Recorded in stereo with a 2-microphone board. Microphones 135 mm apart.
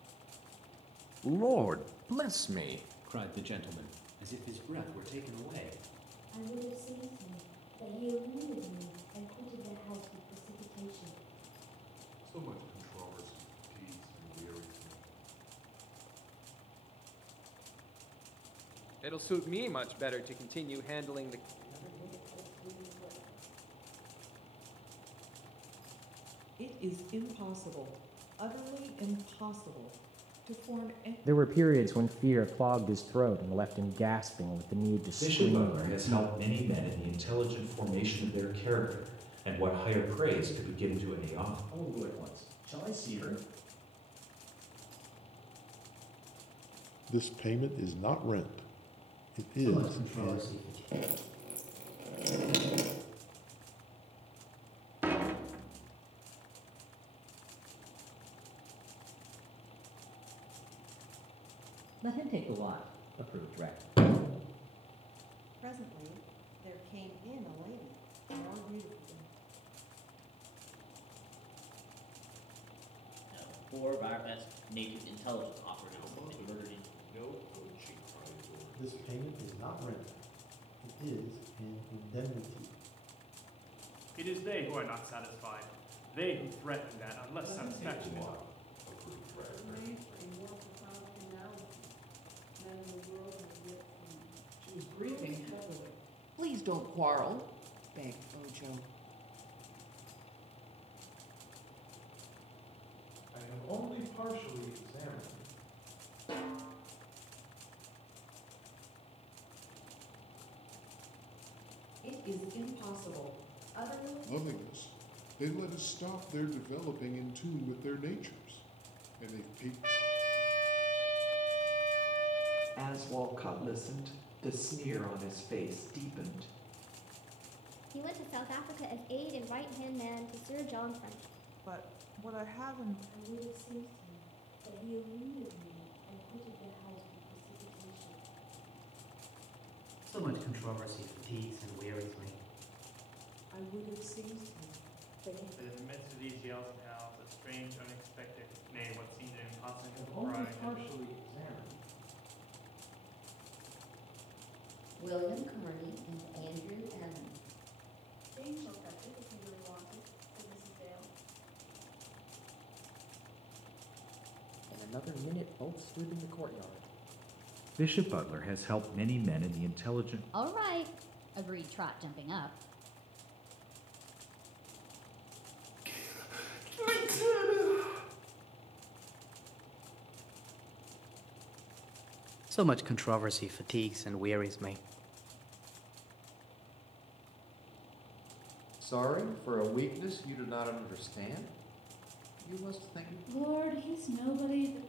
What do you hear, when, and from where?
1.2 s a man speaking: 30° left (ahead or behind), 0.7 m; by 5.8 s 65° right (ahead or behind), 3 m
6.3 s a woman speaking: 65° left (ahead or behind), 7 m
12.2 s a man speaking: 25° right (ahead or behind), 4 m
19.0 s a man speaking: 10° left (ahead or behind), 0.8 m
21.5 s a man speaking: 55° left (ahead or behind), 10 m
26.6 s a woman speaking: 55° right (ahead or behind), 2.0 m
31.2 s a man speaking: 25° right (ahead or behind), 0.6 m
35.2 s a man speaking: 45° right (ahead or behind), 4.5 m
41.7 s a man speaking: 15° left (ahead or behind), 7 m
47.1 s a man speaking: 70° left (ahead or behind), 0.9 m
49.6 s a man speaking: 40° left (ahead or behind), 7.5 m
50.9 s dripping: 85° right, 2.5 m
55.0 s dishes clattering: 15° right (ahead or behind), 1.7 m
62.0 s a man speaking: 75° right (ahead or behind), 1.3 m
64.0 s a thud: 40° left (ahead or behind), 1.8 m
65.6 s a woman speaking: 55° right (ahead or behind), 2.5 m
68.3 s a snare drum: 60° left (ahead or behind), 1.9 m
73.3 s a man speaking: 85° left, 2.5 m
75.9 s a man speaking: 75° left (ahead or behind), 3.5 m
78.8 s a man speaking: 60° left (ahead or behind), 6 m
84.2 s a man speaking: 10° left (ahead or behind), 2.5 m
87.4 s a man speaking: 85° left, 10 m
89.5 s a woman speaking: 20° left (ahead or behind), 8 m
94.6 s a woman speaking: 85° right, 3.5 m
96.4 s a woman speaking: 80° right, 1.6 m
103.3 s a man speaking: 55° left (ahead or behind), 7.5 m
106.3 s a snare drum: 35° left (ahead or behind), 4.5 m
112.0 s a woman speaking: 85° left, 6.5 m
114.2 s a man speaking: 75° left (ahead or behind), 1.4 m
119.8 s a trumpet: 70° right (ahead or behind), 1.5 m
122.8 s a woman speaking: 5° right (ahead or behind), 3 m
127.9 s a woman speaking: 65° left (ahead or behind), 1.7 m
131.7 s a woman speaking: 25° right (ahead or behind), 1.4 m
133.1 s a woman speaking: 85° left, 6 m
140.1 s a man speaking: 20° left (ahead or behind), 4.5 m
143.5 s a woman speaking: 25° left (ahead or behind), 4 m
145.6 s a man speaking: 15° left (ahead or behind), 4 m
149.8 s a man speaking: 60° left (ahead or behind), 9.5 m
155.0 s a woman speaking: 60° left (ahead or behind), 7 m
158.3 s a woman speaking: 20° right (ahead or behind), 7.5 m
164.7 s a man speaking: 40° left (ahead or behind), 1.5 m
167.8 s a man speaking: 15° right (ahead or behind), 0.9 m
170.3 s a woman speaking: 40° right (ahead or behind), 0.7 m
175.8 s a sneeze: 10° right (ahead or behind), 3 m
182.5 s a man speaking: 5° right (ahead or behind), 0.6 m
188.8 s a man speaking: 35° left (ahead or behind), 2 m
193.3 s a woman speaking: 60° left (ahead or behind), 2.5 m